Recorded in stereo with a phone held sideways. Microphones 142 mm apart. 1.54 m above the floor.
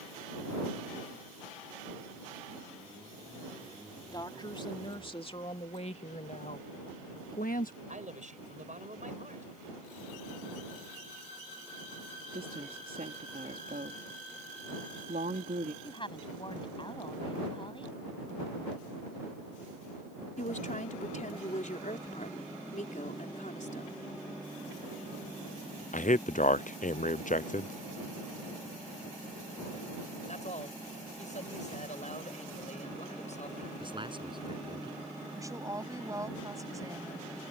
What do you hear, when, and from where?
4.1 s a woman speaking: 30° left (ahead or behind); by 7.8 s 70° left (ahead or behind)
7.9 s a man speaking: 60° right (ahead or behind)
12.3 s a woman speaking: 80° right
15.8 s a woman speaking: 35° left (ahead or behind)
20.4 s a woman speaking: 65° left (ahead or behind)
25.9 s a man speaking: 60° left (ahead or behind)
30.3 s a man speaking: 55° left (ahead or behind)
33.8 s a man speaking: 35° right (ahead or behind)
35.3 s a woman speaking: 20° right (ahead or behind)